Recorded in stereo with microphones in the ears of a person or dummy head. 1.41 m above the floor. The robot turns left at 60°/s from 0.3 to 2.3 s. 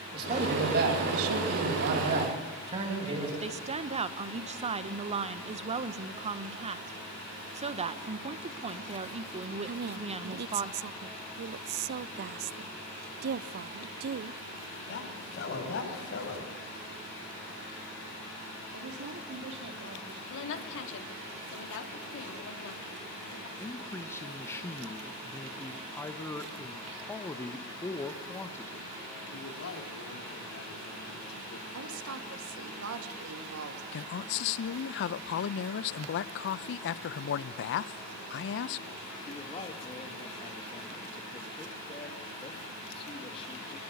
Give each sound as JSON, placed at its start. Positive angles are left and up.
{"t": 0.1, "sound": "a man speaking", "azimuth_deg": -30, "distance_m": 7.0}
{"t": 3.4, "sound": "a woman speaking", "side_deg": -30, "distance_m": 1.3}
{"t": 9.7, "sound": "a woman speaking", "side_deg": -50, "distance_m": 0.6}
{"t": 14.9, "sound": "a man speaking", "side_deg": 65, "distance_m": 7.5}
{"t": 18.7, "sound": "a woman speaking", "side_deg": -70, "distance_m": 2.5}
{"t": 20.3, "sound": "a woman speaking", "side_deg": 70, "distance_m": 3.0}
{"t": 23.6, "sound": "a man speaking", "side_deg": 15, "distance_m": 1.0}
{"t": 29.3, "sound": "a man speaking", "side_deg": 85, "distance_m": 3.5}
{"t": 31.7, "sound": "a woman speaking", "side_deg": -75, "distance_m": 2.5}
{"t": 33.9, "sound": "a man speaking", "side_deg": 65, "distance_m": 0.7}
{"t": 39.2, "sound": "a man speaking", "side_deg": 30, "distance_m": 3.0}